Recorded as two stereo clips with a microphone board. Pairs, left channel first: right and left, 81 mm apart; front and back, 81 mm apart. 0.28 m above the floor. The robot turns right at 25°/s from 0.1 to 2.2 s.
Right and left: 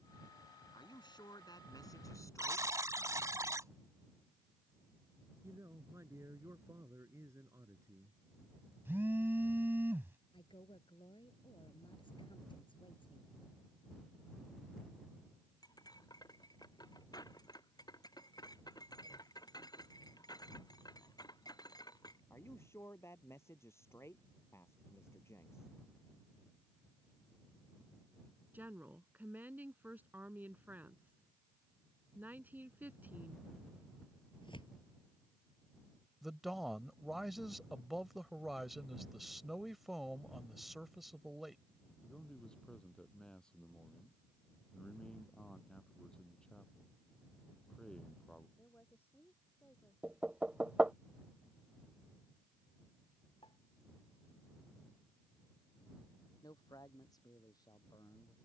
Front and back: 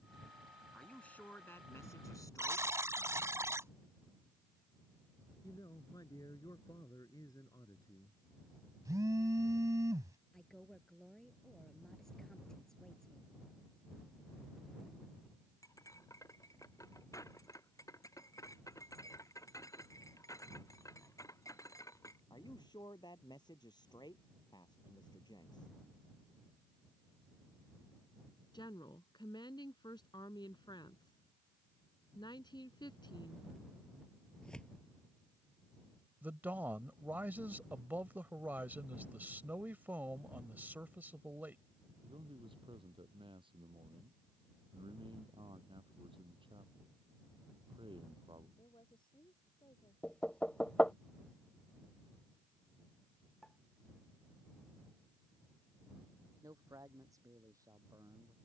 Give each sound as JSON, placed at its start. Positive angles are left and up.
{"t": 0.7, "sound": "a man speaking", "azimuth_deg": -80}
{"t": 2.4, "sound": "a buzzer", "azimuth_deg": 130}
{"t": 5.4, "sound": "a man speaking", "azimuth_deg": 40}
{"t": 8.8, "sound": "a phone buzzing", "azimuth_deg": 145}
{"t": 10.3, "sound": "a woman speaking", "azimuth_deg": -85}
{"t": 15.6, "sound": "cutlery clinking", "azimuth_deg": -50}
{"t": 22.3, "sound": "a man speaking", "azimuth_deg": -35}
{"t": 28.5, "sound": "a woman speaking", "azimuth_deg": 20}
{"t": 34.4, "sound": "tearing paper", "azimuth_deg": -80}
{"t": 36.2, "sound": "a man speaking", "azimuth_deg": 175}
{"t": 42.0, "sound": "a man speaking", "azimuth_deg": -170}
{"t": 48.6, "sound": "a woman speaking", "azimuth_deg": -25}
{"t": 50.0, "sound": "knocking", "azimuth_deg": 45}
{"t": 53.4, "sound": "a pop", "azimuth_deg": -80}
{"t": 56.4, "sound": "a man speaking", "azimuth_deg": -130}